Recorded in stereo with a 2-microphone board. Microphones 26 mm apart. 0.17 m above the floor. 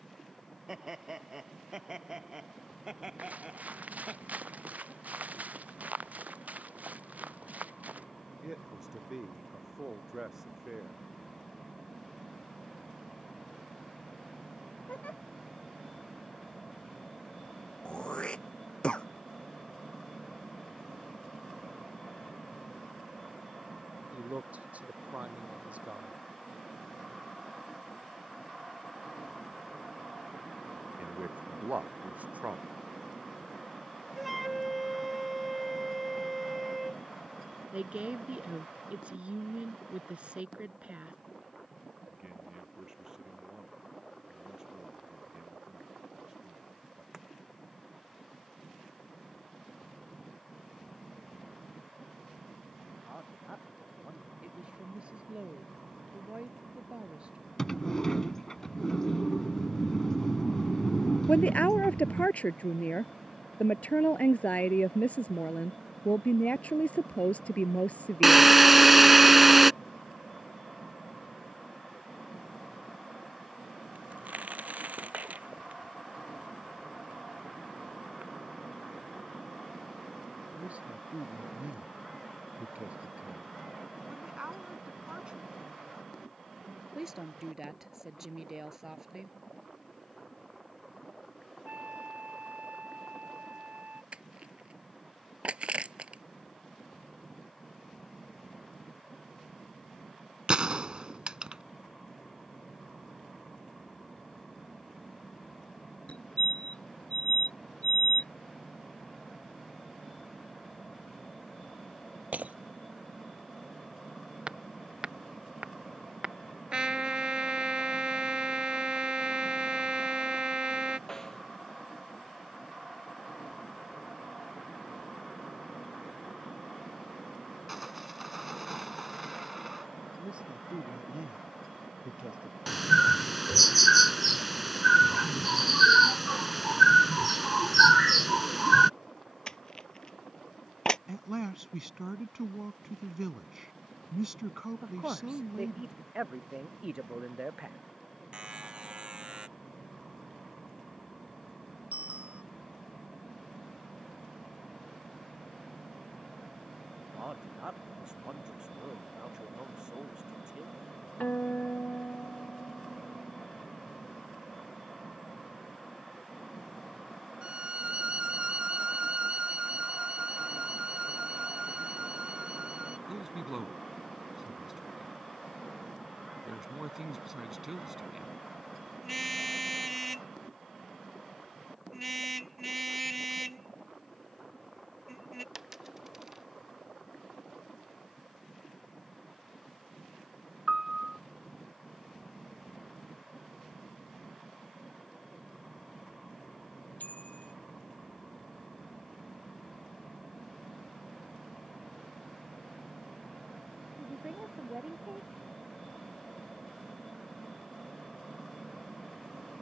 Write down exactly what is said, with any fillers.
It was to be a full-dress affair. He looked to the priming of his gun. In which blood was trouble. They gave the oath its union with the sacred path. Again, the Empress was sitting alone, and once more the Game of Thrones was full of fighting. Hardly happened to anyone. It was from Missus Lowell, the wife of the barrister. When the hour of departure drew near, the maternal anxiety of Missus Morland will be naturally supposed to be most severe. What's have food like me? Protested Tom. When the hour of departure drew near, the ma- Please don't do that, said Jimmy Dale softly. Let's have food right now, protested. At last we started to walk to the village. Mister Copley of course, so laid... they eat everything eatable in their path. Hardly that with this wondrous world without your young souls to tilt. Hills be blowed, said Mister Blackbird. There's more things besides tills to be out. Did you bring us some wedding cake?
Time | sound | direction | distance
0.7 | laughter | 25° right (ahead or behind) | ?
3.2 | footsteps | 75° right (ahead or behind) | ?
8.4 | a man speaking | 15° right (ahead or behind) | ?
14.9 | a giggle | 75° left (ahead or behind) | ?
17.9 | throat clearing | 40° left (ahead or behind) | ?
24.1 | a man speaking | 70° right (ahead or behind) | ?
31.0 | a man speaking | 70° right (ahead or behind) | ?
34.2 | a flute | 5° right (ahead or behind) | ?
37.7 | a woman speaking | 55° right (ahead or behind) | ?
42.1 | a man speaking | 25° right (ahead or behind) | ?
47.1 | chopping | 15° right (ahead or behind) | ?
53.0 | a man speaking | centre (ahead or behind) | ?
54.4 | a woman speaking | 45° right (ahead or behind) | ?
57.6 | a sliding door | 25° left (ahead or behind) | ?
61.3 | a woman speaking | 65° left (ahead or behind) | ?
68.2 | a drill | 10° right (ahead or behind) | ?
74.0 | a crack | 85° right | ?
80.5 | a man speaking | 65° right (ahead or behind) | ?
84.1 | a woman speaking | 40° right (ahead or behind) | ?
87.0 | a woman speaking | 15° right (ahead or behind) | ?
91.7 | a flute | 70° right (ahead or behind) | ?
94.1 | crushing | 50° right (ahead or behind) | ?
100.5 | a gunshot | 40° right (ahead or behind) | ?
106.1 | a fire alarm | 55° left (ahead or behind) | ?
112.3 | breaking glass | 80° right | ?
114.5 | hammering | 40° right (ahead or behind) | ?
116.7 | a trumpet | 40° right (ahead or behind) | ?
121.1 | a snare drum | 20° left (ahead or behind) | ?
127.7 | sawing | 5° right (ahead or behind) | ?
130.2 | a man speaking | 45° right (ahead or behind) | ?
132.7 | a bird | 5° right (ahead or behind) | ?
139.5 | crushing | 30° left (ahead or behind) | ?
141.1 | a man speaking | 15° right (ahead or behind) | ?
144.8 | a man speaking | 35° right (ahead or behind) | ?
148.3 | a buzzer | 40° right (ahead or behind) | ?
151.9 | a bicycle bell | 75° right (ahead or behind) | ?
157.1 | a man speaking | 30° right (ahead or behind) | ?
161.2 | a guitar | 70° left (ahead or behind) | ?
167.4 | a violin | 45° right (ahead or behind) | ?
173.1 | a man speaking | 15° right (ahead or behind) | ?
179.0 | a car horn | centre (ahead or behind) | ?
185.6 | a dropped coin | 15° right (ahead or behind) | ?
190.7 | a piano | 25° right (ahead or behind) | ?
197.0 | a bicycle bell | 75° left (ahead or behind) | ?
204.0 | a woman speaking | 25° right (ahead or behind) | ?